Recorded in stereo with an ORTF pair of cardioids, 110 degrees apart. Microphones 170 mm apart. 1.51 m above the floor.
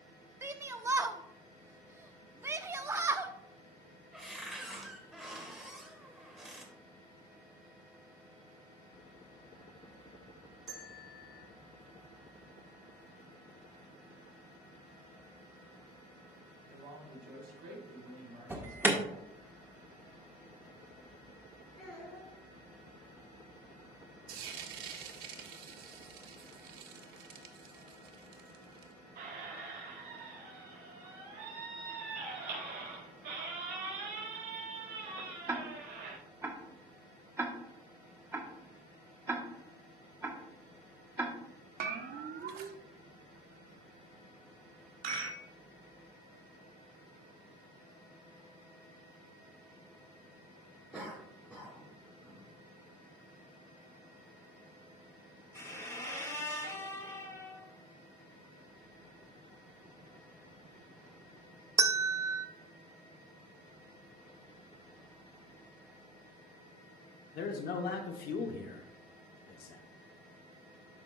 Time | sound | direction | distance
0.4 | a shout | 15° right | 0.8 m
4.1 | a cupboard door | 5° right | 1.5 m
10.7 | a bell | straight ahead | 4 m
16.6 | a man speaking | 60° right | 2.5 m
18.5 | an alarm | 15° right | 1.3 m
21.8 | a child speaking | 5° right | 2 m
24.3 | frying | 65° right | 1.1 m
29.2 | a squeak | 60° right | 3.5 m
35.5 | ticking | 15° right | 1.2 m
41.8 | a bell | 65° right | 1.0 m
45.0 | a rattle | 65° right | 2.5 m
50.9 | a cough | 10° right | 3 m
55.5 | a squeak | 15° left | 4 m
61.8 | a bell | 15° right | 0.5 m
67.3 | a man speaking | 65° left | 0.9 m